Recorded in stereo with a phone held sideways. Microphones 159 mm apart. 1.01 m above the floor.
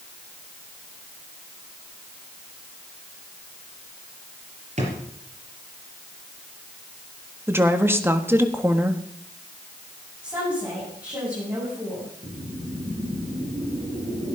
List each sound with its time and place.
4.8 s a drawer: 45° right (ahead or behind), 5 m
7.5 s a woman speaking: 15° right (ahead or behind), 1.4 m
10.2 s a woman speaking: 15° right (ahead or behind), 7.5 m
12.2 s a whoosh: 25° right (ahead or behind), 9.5 m